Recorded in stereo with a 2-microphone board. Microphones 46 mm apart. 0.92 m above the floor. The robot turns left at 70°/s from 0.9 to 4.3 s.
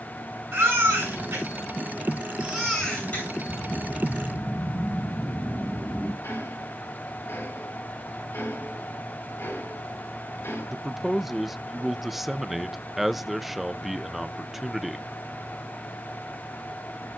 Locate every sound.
0.5 s a baby crying: 55° right (ahead or behind), 8.5 m; by 3.2 s 40° left (ahead or behind), 8.5 m
3.5 s a whoosh: 160° left, 5.5 m; by 6.1 s 105° left, 5.5 m
6.2 s ticking: 75° left (ahead or behind), 7 m
10.7 s a man speaking: 5° right (ahead or behind), 0.6 m